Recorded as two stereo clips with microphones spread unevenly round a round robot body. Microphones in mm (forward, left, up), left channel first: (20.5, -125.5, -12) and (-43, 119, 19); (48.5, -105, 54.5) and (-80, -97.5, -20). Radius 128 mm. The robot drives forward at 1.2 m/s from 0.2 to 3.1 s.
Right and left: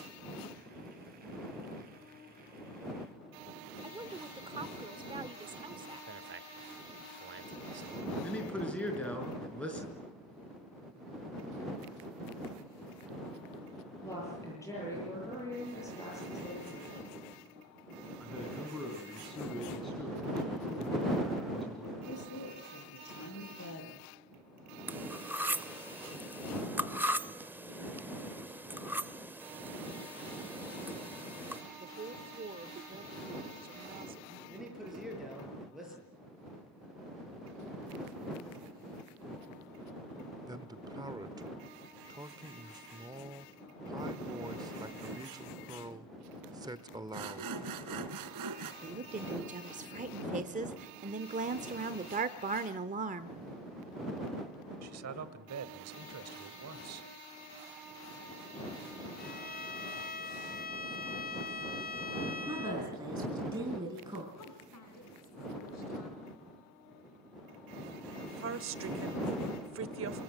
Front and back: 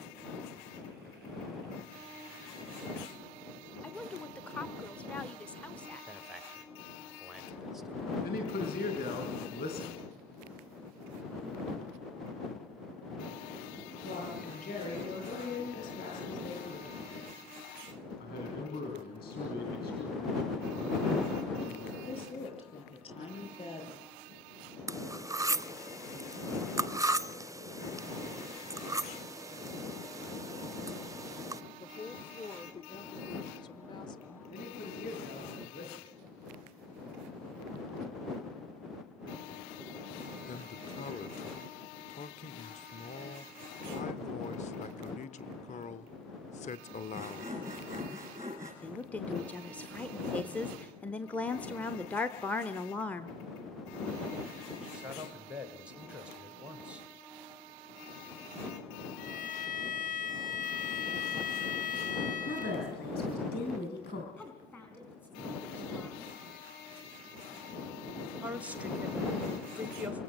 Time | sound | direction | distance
3.8 | a woman speaking | 165° left | 0.8 m
6.1 | a man speaking | 130° left | 1.6 m
8.2 | a man speaking | 10° left | 5.5 m
14.0 | a woman speaking | 5° left | 9.5 m
18.2 | a man speaking | 15° left | 4 m
22.1 | a woman speaking | 45° right | 8.5 m
24.9 | cutlery clinking | 170° right | 0.6 m
31.8 | a woman speaking | 85° left | 0.9 m
34.5 | a man speaking | 15° left | 8 m
40.5 | a man speaking | 35° left | 0.9 m
47.1 | sawing | 105° left | 2 m
48.8 | a woman speaking | 135° left | 1.0 m
54.8 | a man speaking | 115° left | 1.8 m
59.2 | a violin | 20° right | 5 m
62.5 | a woman speaking | 30° left | 4 m
64.4 | a woman speaking | 85° right | 4.5 m
68.4 | a woman speaking | 130° left | 1.4 m